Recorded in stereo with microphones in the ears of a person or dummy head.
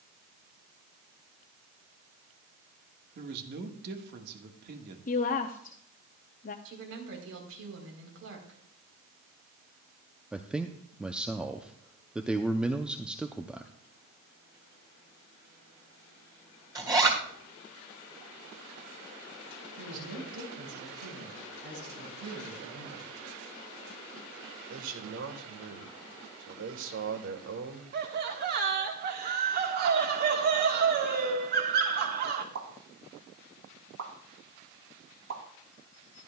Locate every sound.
3.1 s a man speaking: 55° right (ahead or behind), 1.6 m
5.1 s a woman speaking: 45° left (ahead or behind), 0.5 m
6.7 s a woman speaking: 80° right, 4 m
10.3 s a man speaking: 5° right (ahead or behind), 0.5 m
16.8 s a zipper: 15° right (ahead or behind), 2.5 m
19.8 s a man speaking: 90° right, 6 m
24.7 s a man speaking: 70° right (ahead or behind), 1.5 m
27.9 s laughter: 50° right (ahead or behind), 1.6 m
32.5 s a pop: 80° right, 3 m